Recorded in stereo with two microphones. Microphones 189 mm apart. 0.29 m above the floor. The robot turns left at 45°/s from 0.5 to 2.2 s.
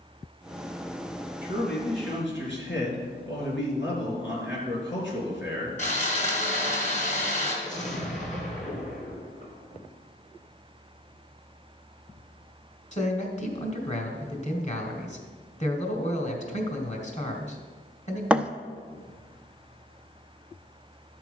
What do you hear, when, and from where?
1.4 s a man speaking: 125° left, 4 m; by 5.7 s 90° left, 4 m
5.8 s sawing: 40° left (ahead or behind), 2.5 m
7.7 s an explosion: 40° left (ahead or behind), 2.5 m
12.9 s a man speaking: 40° left (ahead or behind), 1.9 m
18.3 s a thud: 5° right (ahead or behind), 0.6 m